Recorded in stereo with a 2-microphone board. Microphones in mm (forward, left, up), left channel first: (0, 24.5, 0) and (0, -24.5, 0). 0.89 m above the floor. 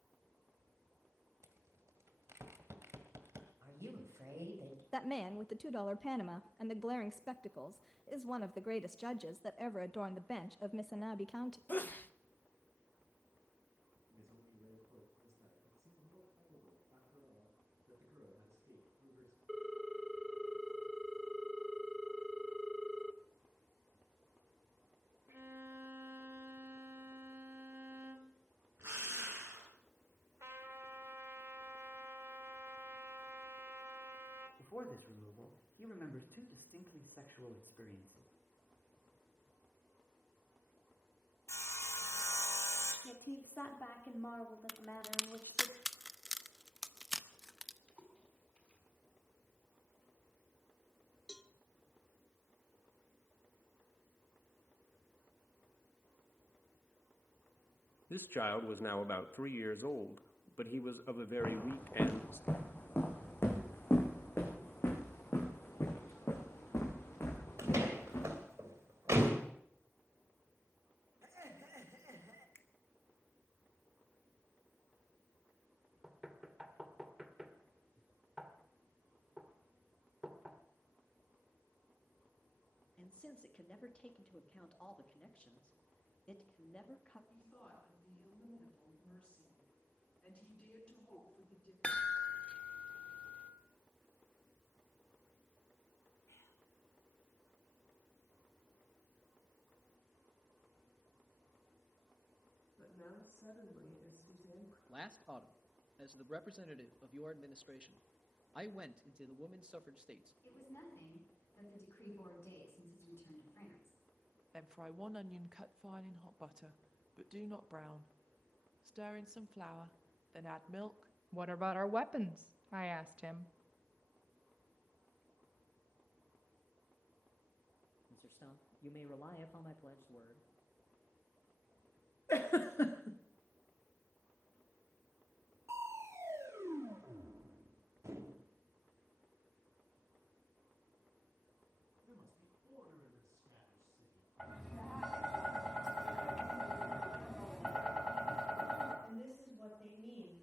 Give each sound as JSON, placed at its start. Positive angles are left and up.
{"t": 1.4, "sound": "a rattle", "side_deg": -65, "distance_m": 1.5}
{"t": 3.6, "sound": "a woman speaking", "side_deg": -70, "distance_m": 4.5}
{"t": 4.9, "sound": "a woman speaking", "side_deg": 5, "distance_m": 0.5}
{"t": 11.7, "sound": "a sneeze", "side_deg": 35, "distance_m": 0.6}
{"t": 14.1, "sound": "a man speaking", "side_deg": -85, "distance_m": 7.5}
{"t": 19.5, "sound": "a ringtone", "side_deg": 0, "distance_m": 0.6}
{"t": 25.3, "sound": "a violin", "side_deg": -50, "distance_m": 1.7}
{"t": 28.8, "sound": "a drill", "side_deg": -60, "distance_m": 7.0}
{"t": 30.4, "sound": "a trumpet", "side_deg": -60, "distance_m": 1.8}
{"t": 34.6, "sound": "a man speaking", "side_deg": 35, "distance_m": 3.0}
{"t": 41.5, "sound": "sawing", "side_deg": 80, "distance_m": 3.5}
{"t": 43.0, "sound": "a woman speaking", "side_deg": 35, "distance_m": 3.0}
{"t": 44.7, "sound": "a crack", "side_deg": 0, "distance_m": 0.6}
{"t": 47.9, "sound": "a splash", "side_deg": 20, "distance_m": 4.0}
{"t": 51.3, "sound": "a cowbell", "side_deg": -5, "distance_m": 0.7}
{"t": 58.1, "sound": "a man speaking", "side_deg": 45, "distance_m": 1.0}
{"t": 61.4, "sound": "footsteps", "side_deg": 35, "distance_m": 3.0}
{"t": 67.6, "sound": "a door slam", "side_deg": -75, "distance_m": 3.0}
{"t": 71.2, "sound": "laughter", "side_deg": -75, "distance_m": 2.5}
{"t": 72.5, "sound": "a finger snap", "side_deg": 55, "distance_m": 1.0}
{"t": 76.0, "sound": "knocking", "side_deg": -10, "distance_m": 1.7}
{"t": 83.0, "sound": "a man speaking", "side_deg": 20, "distance_m": 1.9}
{"t": 87.3, "sound": "a woman speaking", "side_deg": 25, "distance_m": 9.0}
{"t": 91.8, "sound": "a chime", "side_deg": 25, "distance_m": 1.5}
{"t": 96.3, "sound": "whispering", "side_deg": 65, "distance_m": 2.0}
{"t": 102.8, "sound": "a woman speaking", "side_deg": 50, "distance_m": 7.5}
{"t": 104.9, "sound": "a man speaking", "side_deg": -20, "distance_m": 1.0}
{"t": 110.4, "sound": "a woman speaking", "side_deg": 55, "distance_m": 8.0}
{"t": 114.5, "sound": "a woman speaking", "side_deg": -15, "distance_m": 0.8}
{"t": 121.3, "sound": "a woman speaking", "side_deg": -20, "distance_m": 0.7}
{"t": 128.1, "sound": "a man speaking", "side_deg": 55, "distance_m": 1.1}
{"t": 132.3, "sound": "a giggle", "side_deg": 65, "distance_m": 1.5}
{"t": 135.7, "sound": "crushing", "side_deg": -75, "distance_m": 1.4}
{"t": 142.0, "sound": "a man speaking", "side_deg": -85, "distance_m": 8.5}
{"t": 144.4, "sound": "tapping", "side_deg": 10, "distance_m": 5.0}
{"t": 149.0, "sound": "a woman speaking", "side_deg": -15, "distance_m": 5.5}